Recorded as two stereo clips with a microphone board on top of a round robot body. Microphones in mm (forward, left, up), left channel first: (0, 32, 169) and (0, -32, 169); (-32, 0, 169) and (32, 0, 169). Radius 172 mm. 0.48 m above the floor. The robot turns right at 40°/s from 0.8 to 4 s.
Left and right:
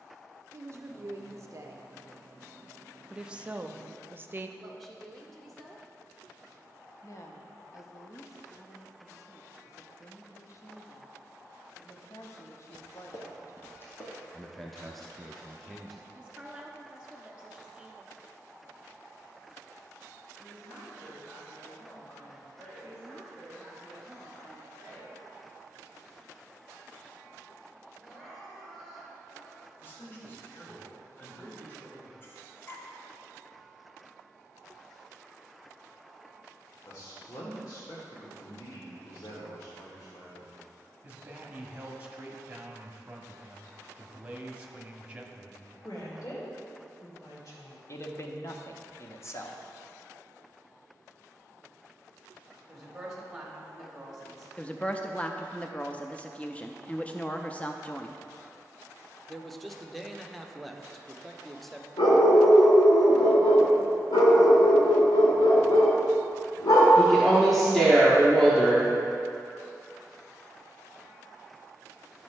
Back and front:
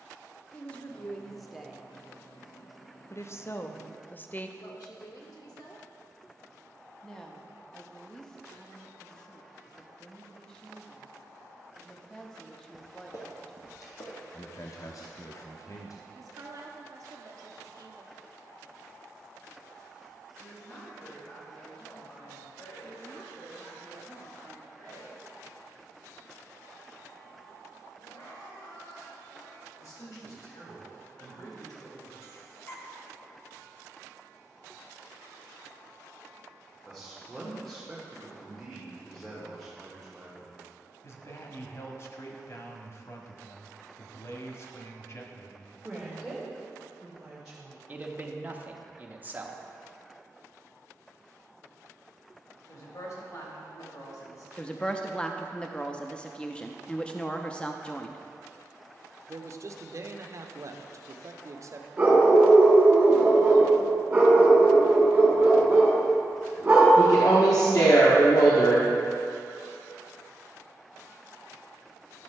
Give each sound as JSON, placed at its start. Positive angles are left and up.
{"t": 0.5, "sound": "a woman speaking", "azimuth_deg": -115, "distance_m": 1.1}
{"t": 3.1, "sound": "a woman speaking", "azimuth_deg": -170, "distance_m": 0.8}
{"t": 4.6, "sound": "a woman speaking", "azimuth_deg": 175, "distance_m": 1.8}
{"t": 7.0, "sound": "a woman speaking", "azimuth_deg": 100, "distance_m": 1.1}
{"t": 12.7, "sound": "footsteps", "azimuth_deg": 125, "distance_m": 1.2}
{"t": 14.3, "sound": "a man speaking", "azimuth_deg": 180, "distance_m": 1.0}
{"t": 16.1, "sound": "a woman speaking", "azimuth_deg": -15, "distance_m": 1.4}
{"t": 20.4, "sound": "a woman speaking", "azimuth_deg": 145, "distance_m": 3.5}
{"t": 22.8, "sound": "a woman speaking", "azimuth_deg": 165, "distance_m": 3.5}
{"t": 28.0, "sound": "crying", "azimuth_deg": 180, "distance_m": 3.0}
{"t": 29.8, "sound": "a man speaking", "azimuth_deg": 150, "distance_m": 3.5}
{"t": 32.2, "sound": "breathing", "azimuth_deg": 135, "distance_m": 1.6}
{"t": 36.9, "sound": "a man speaking", "azimuth_deg": 90, "distance_m": 1.5}
{"t": 41.0, "sound": "a man speaking", "azimuth_deg": -155, "distance_m": 1.6}
{"t": 45.8, "sound": "a woman speaking", "azimuth_deg": 85, "distance_m": 2.0}
{"t": 47.9, "sound": "a man speaking", "azimuth_deg": 60, "distance_m": 1.2}
{"t": 52.7, "sound": "a woman speaking", "azimuth_deg": -175, "distance_m": 3.0}
{"t": 54.6, "sound": "a woman speaking", "azimuth_deg": 130, "distance_m": 0.8}
{"t": 59.3, "sound": "a man speaking", "azimuth_deg": 5, "distance_m": 1.0}
{"t": 62.0, "sound": "a dog barking", "azimuth_deg": 70, "distance_m": 2.0}
{"t": 67.0, "sound": "a woman speaking", "azimuth_deg": 175, "distance_m": 1.3}